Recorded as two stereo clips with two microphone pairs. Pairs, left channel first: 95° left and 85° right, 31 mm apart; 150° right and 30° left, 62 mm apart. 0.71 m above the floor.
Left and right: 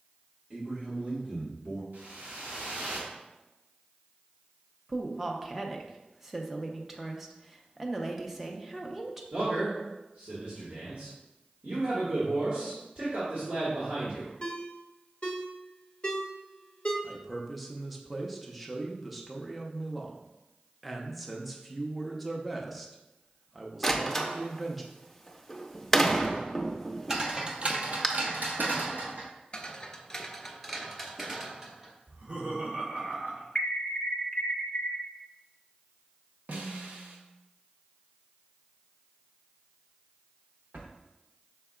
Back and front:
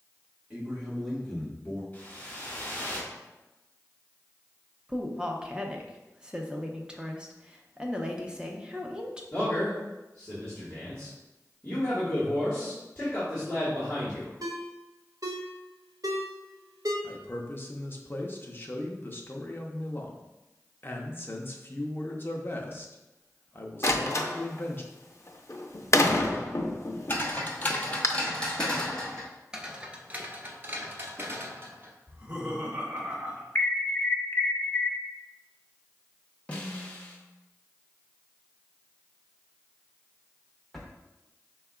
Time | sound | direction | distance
0.5 | a man speaking | 40° right | 1.8 m
1.9 | a whoosh | 85° right | 2.5 m
4.9 | a woman speaking | 30° right | 0.6 m
9.3 | a man speaking | 95° right | 1.5 m
14.4 | a ringtone | 35° left | 0.8 m
17.0 | a man speaking | 165° right | 0.6 m
23.8 | a door slam | straight behind | 0.5 m
27.1 | footsteps | 150° right | 0.8 m
29.5 | footsteps | 95° left | 0.7 m
32.1 | laughter | 45° right | 2 m
33.5 | an alarm | 160° left | 0.5 m
36.5 | a snare drum | 90° right | 0.8 m
40.7 | a drawer | 65° right | 0.9 m